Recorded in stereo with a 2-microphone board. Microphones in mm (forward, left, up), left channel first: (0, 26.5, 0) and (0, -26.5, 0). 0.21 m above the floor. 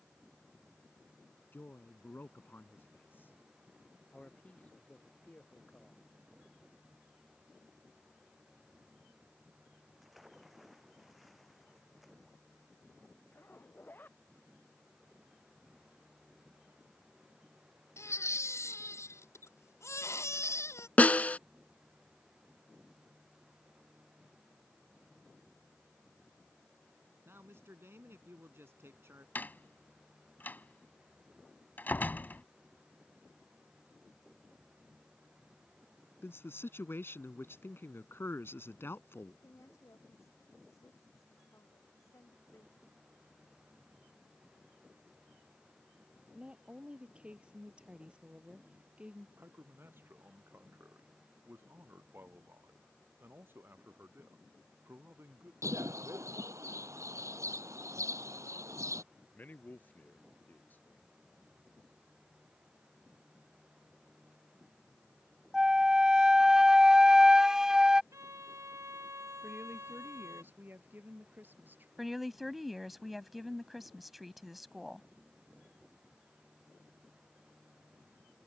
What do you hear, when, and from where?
1.5 s a man speaking: 40° left (ahead or behind)
4.1 s a man speaking: 25° left (ahead or behind)
10.0 s a splash: centre (ahead or behind)
13.3 s a zipper: 40° left (ahead or behind)
18.0 s a baby crying: 65° left (ahead or behind)
21.0 s a snare drum: 30° left (ahead or behind)
27.2 s a man speaking: 50° right (ahead or behind)
29.4 s a door slam: 40° left (ahead or behind)
36.2 s a man speaking: 50° left (ahead or behind)
39.4 s a woman speaking: 75° left (ahead or behind)
46.3 s a woman speaking: 20° right (ahead or behind)
49.4 s a man speaking: 45° right (ahead or behind)
55.6 s a bird: 75° right (ahead or behind)
59.3 s a man speaking: 35° left (ahead or behind)
65.5 s a flute: 10° right (ahead or behind)
68.1 s a violin: 75° right (ahead or behind)
69.4 s a woman speaking: 40° right (ahead or behind)
72.0 s a woman speaking: centre (ahead or behind)